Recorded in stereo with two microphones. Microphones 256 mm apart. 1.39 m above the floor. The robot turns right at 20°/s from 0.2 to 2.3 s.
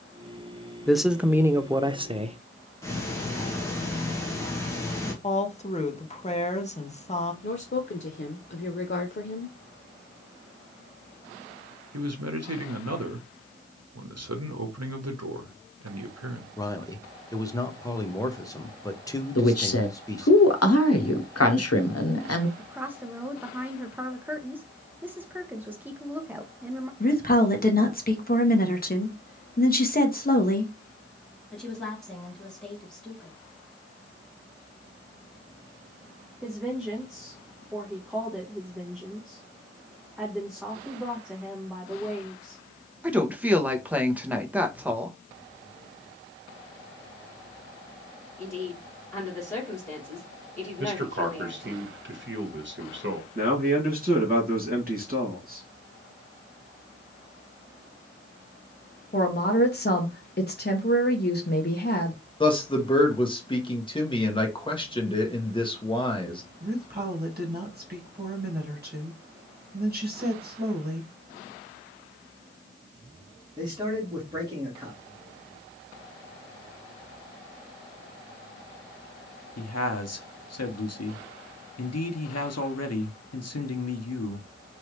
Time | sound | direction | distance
0.9 | a man speaking | centre (ahead or behind) | 0.5 m
2.8 | ticking | 10° left (ahead or behind) | 1.4 m
5.2 | a woman speaking | 25° left (ahead or behind) | 1.0 m
7.4 | a woman speaking | 45° left (ahead or behind) | 0.6 m
11.9 | a man speaking | 70° right (ahead or behind) | 1.0 m
16.6 | a man speaking | 15° left (ahead or behind) | 0.9 m
19.4 | a man speaking | 65° left (ahead or behind) | 0.9 m
22.6 | a woman speaking | 5° right (ahead or behind) | 1.1 m
27.0 | a woman speaking | 35° left (ahead or behind) | 1.1 m
31.5 | a woman speaking | 5° left (ahead or behind) | 2.5 m
36.4 | a woman speaking | 5° right (ahead or behind) | 1.3 m
43.0 | a woman speaking | 5° right (ahead or behind) | 0.9 m
48.4 | a woman speaking | 10° left (ahead or behind) | 3.5 m
50.8 | a man speaking | 45° right (ahead or behind) | 1.4 m
53.4 | a man speaking | 35° right (ahead or behind) | 2 m
59.1 | a woman speaking | 40° left (ahead or behind) | 1.0 m
62.4 | a man speaking | 20° left (ahead or behind) | 1.4 m
66.6 | a woman speaking | 40° right (ahead or behind) | 1.8 m
73.6 | a man speaking | 15° right (ahead or behind) | 1.9 m
79.6 | a man speaking | 75° left (ahead or behind) | 0.8 m